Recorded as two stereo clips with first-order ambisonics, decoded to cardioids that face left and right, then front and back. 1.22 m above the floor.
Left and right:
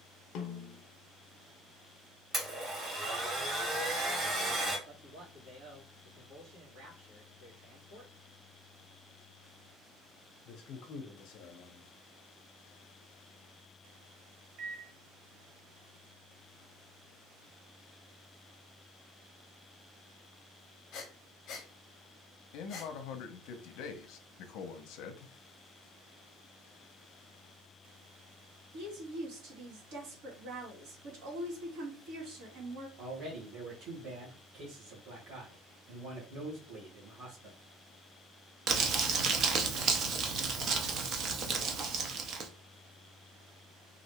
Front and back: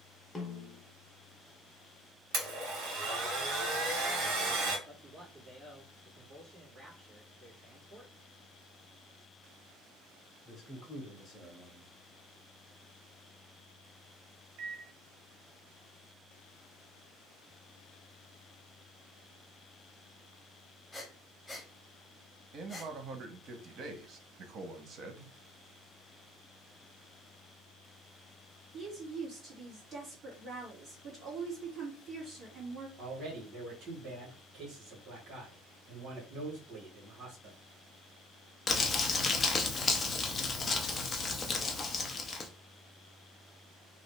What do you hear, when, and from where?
0.3 s a snare drum: 75° left, 0.9 m
2.3 s a blender: 155° right, 1.9 m
4.9 s a man speaking: 115° right, 1.6 m
10.4 s a man speaking: 85° left, 0.7 m
14.6 s a microwave: 140° right, 0.5 m
20.9 s breathing: 80° left, 0.8 m
22.5 s a man speaking: 125° left, 0.6 m
28.7 s a woman speaking: 115° right, 1.7 m
33.0 s a man speaking: 125° right, 1.3 m
38.7 s crumpling: 65° right, 0.6 m